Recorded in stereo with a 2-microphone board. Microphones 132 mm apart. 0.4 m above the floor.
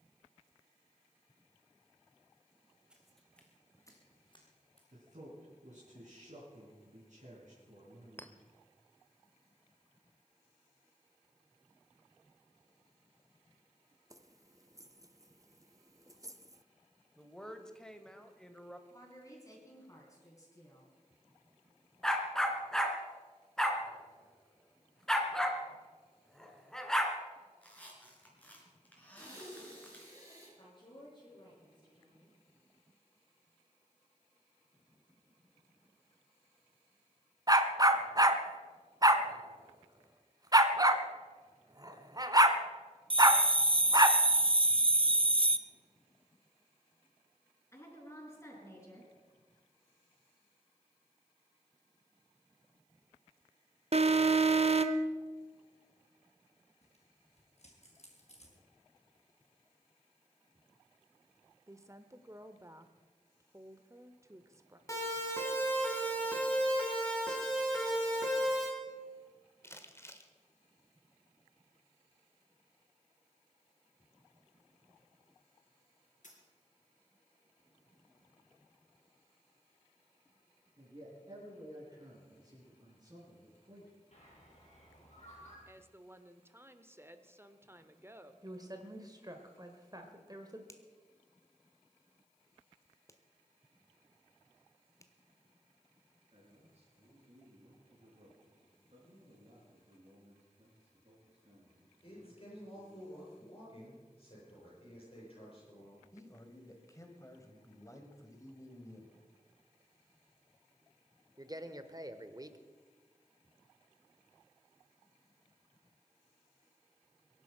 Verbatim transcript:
The thought was too shocking to be cherished for a moment. The words came out, interrupting. Marguerite's aching heart stood still. They sent the girl back, told her to express. And yet, every way I turned, I seemed to find something to point to. As the London Times said some time ago, you were suddenly struck by the fact that there was a It's getting awful rough walking, said Dorothy as they trudged along. He argued that campfires would be light for the evening meal. You're getting your pay every week.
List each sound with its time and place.
2.9 s footsteps: 5° right (ahead or behind), 2.5 m; by 4.8 s 50° left (ahead or behind), 3 m
4.9 s a man speaking: 70° right (ahead or behind), 5 m
8.2 s a clink: 15° left (ahead or behind), 0.8 m
14.1 s keys jangling: 25° right (ahead or behind), 0.7 m
17.2 s a woman speaking: 5° left (ahead or behind), 1.5 m
18.9 s a woman speaking: 25° left (ahead or behind), 4 m
22.0 s a dog barking: 5° left (ahead or behind), 1.6 m
27.6 s a squeak: 10° left (ahead or behind), 4 m
29.2 s breathing: 25° right (ahead or behind), 8.5 m
30.6 s a woman speaking: 35° left (ahead or behind), 7.5 m
37.5 s a dog barking: 30° right (ahead or behind), 1.0 m
43.1 s a bell: 45° right (ahead or behind), 0.7 m
47.7 s a woman speaking: 20° left (ahead or behind), 5 m
53.9 s an alarm: 50° right (ahead or behind), 0.7 m
56.8 s tearing paper: 55° left (ahead or behind), 4 m
61.7 s a woman speaking: 20° right (ahead or behind), 0.9 m
64.9 s a siren: 25° left (ahead or behind), 3 m; by 68.7 s centre (ahead or behind), 5.5 m
69.6 s crumpling: 20° left (ahead or behind), 1.3 m
76.2 s a dropped coin: 75° left (ahead or behind), 3.5 m
80.8 s a man speaking: 35° right (ahead or behind), 5 m
84.1 s a bird: 55° left (ahead or behind), 5.5 m
85.7 s a woman speaking: 20° right (ahead or behind), 0.9 m
88.4 s a woman speaking: 30° right (ahead or behind), 1.5 m
90.7 s a finger snap: 25° left (ahead or behind), 1.3 m
96.3 s a man speaking: 50° right (ahead or behind), 6.5 m
102.0 s a man speaking: 45° left (ahead or behind), 9 m
106.1 s a man speaking: 25° left (ahead or behind), 2 m
111.4 s a man speaking: 30° right (ahead or behind), 1.1 m